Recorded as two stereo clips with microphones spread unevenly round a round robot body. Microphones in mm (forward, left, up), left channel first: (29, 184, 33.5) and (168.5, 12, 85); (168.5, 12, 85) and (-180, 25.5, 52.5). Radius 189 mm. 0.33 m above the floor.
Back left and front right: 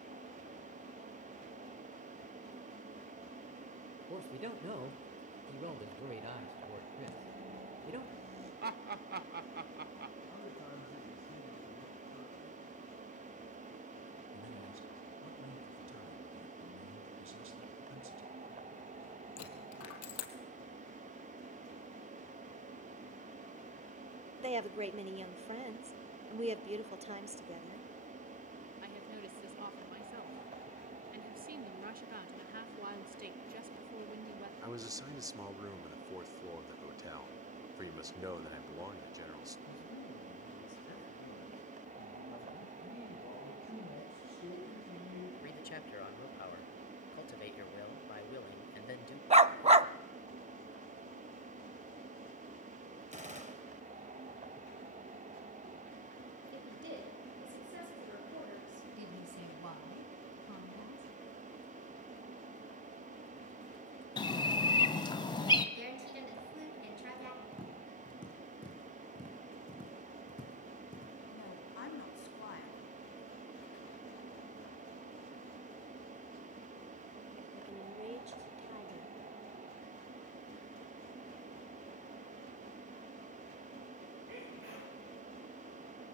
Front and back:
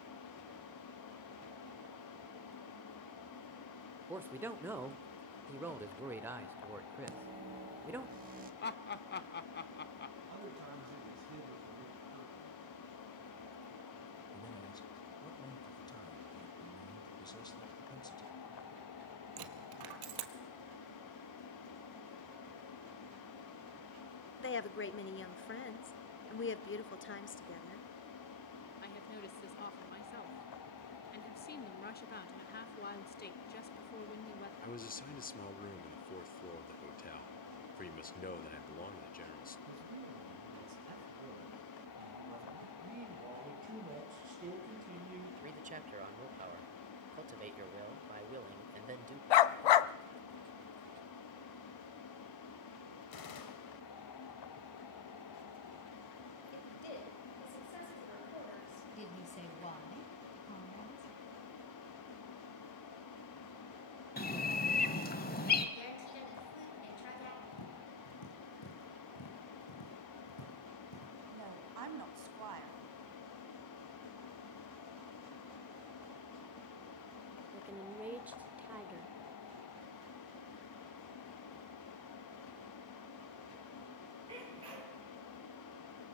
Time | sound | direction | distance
4.1 | a man speaking | 110° right | 1.1 m
7.1 | a microwave | 120° right | 1.1 m
8.6 | laughter | 40° right | 1.0 m
10.3 | a man speaking | 145° right | 2.5 m
14.3 | a man speaking | 80° right | 1.9 m
19.4 | a dropped coin | 150° left | 1.9 m
24.4 | a woman speaking | 10° left | 0.9 m
28.8 | a woman speaking | 35° right | 0.9 m
34.6 | a man speaking | 35° left | 1.0 m
39.7 | a man speaking | 165° left | 3.5 m
42.8 | a man speaking | 115° right | 7 m
45.4 | a man speaking | 120° left | 1.4 m
49.3 | a dog barking | 15° left | 0.7 m
53.1 | a gunshot | 10° left | 2.0 m
56.5 | a woman speaking | 15° right | 7.5 m
58.9 | a woman speaking | 75° right | 2.5 m
64.2 | a bird | 65° left | 1.9 m
65.8 | a woman speaking | 10° right | 7.5 m
67.5 | tapping | 20° left | 5 m
71.3 | a woman speaking | 160° left | 3 m
77.5 | a woman speaking | 110° right | 1.0 m
84.3 | a sneeze | 105° right | 9.5 m